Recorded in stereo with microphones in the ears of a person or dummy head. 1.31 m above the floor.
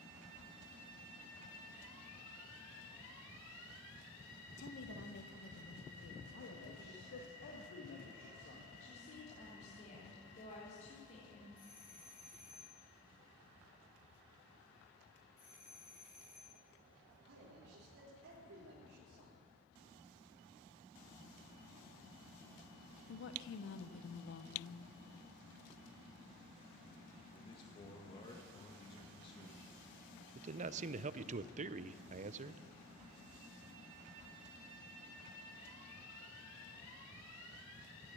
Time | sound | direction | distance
4.6 | a woman speaking | 60° left (ahead or behind) | 0.9 m
6.3 | a man speaking | 60° left (ahead or behind) | 1.8 m
8.8 | a woman speaking | 40° left (ahead or behind) | 3.5 m
11.6 | a doorbell | 20° left (ahead or behind) | 3.5 m
17.3 | a man speaking | 65° right (ahead or behind) | 3.5 m
23.1 | a woman speaking | 65° left (ahead or behind) | 0.8 m
27.4 | a man speaking | 30° left (ahead or behind) | 1.8 m
30.4 | a man speaking | 40° right (ahead or behind) | 0.6 m